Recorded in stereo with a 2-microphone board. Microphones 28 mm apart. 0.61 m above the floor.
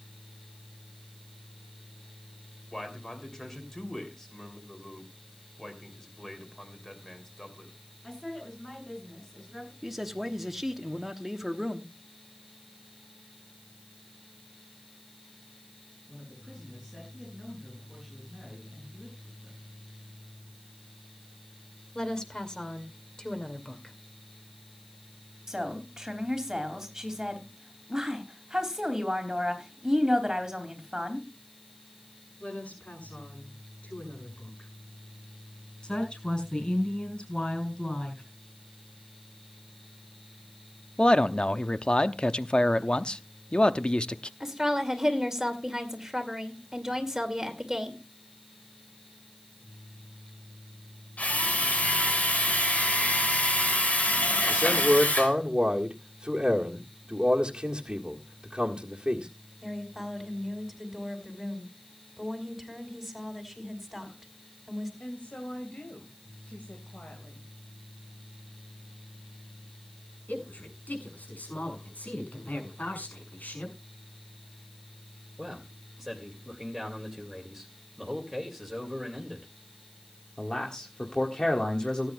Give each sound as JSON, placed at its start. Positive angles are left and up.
{"t": 2.7, "sound": "a man speaking", "side_deg": 15, "distance_m": 3.0}
{"t": 8.0, "sound": "a woman speaking", "side_deg": 15, "distance_m": 8.0}
{"t": 9.8, "sound": "a man speaking", "side_deg": -10, "distance_m": 1.1}
{"t": 16.1, "sound": "a man speaking", "side_deg": 10, "distance_m": 8.5}
{"t": 21.9, "sound": "a woman speaking", "side_deg": 30, "distance_m": 2.5}
{"t": 25.5, "sound": "a woman speaking", "side_deg": -20, "distance_m": 3.0}
{"t": 32.4, "sound": "a woman speaking", "side_deg": 60, "distance_m": 7.0}
{"t": 35.8, "sound": "a woman speaking", "side_deg": 35, "distance_m": 5.0}
{"t": 41.0, "sound": "a man speaking", "side_deg": 40, "distance_m": 0.7}
{"t": 44.4, "sound": "a woman speaking", "side_deg": -15, "distance_m": 2.5}
{"t": 51.2, "sound": "a drill", "side_deg": 65, "distance_m": 3.0}
{"t": 54.5, "sound": "a man speaking", "side_deg": -30, "distance_m": 1.7}
{"t": 59.6, "sound": "a woman speaking", "side_deg": 0, "distance_m": 4.5}
{"t": 65.0, "sound": "a woman speaking", "side_deg": 75, "distance_m": 2.5}
{"t": 70.3, "sound": "a man speaking", "side_deg": 80, "distance_m": 6.5}
{"t": 75.4, "sound": "a man speaking", "side_deg": 5, "distance_m": 2.5}
{"t": 80.4, "sound": "a man speaking", "side_deg": 30, "distance_m": 1.8}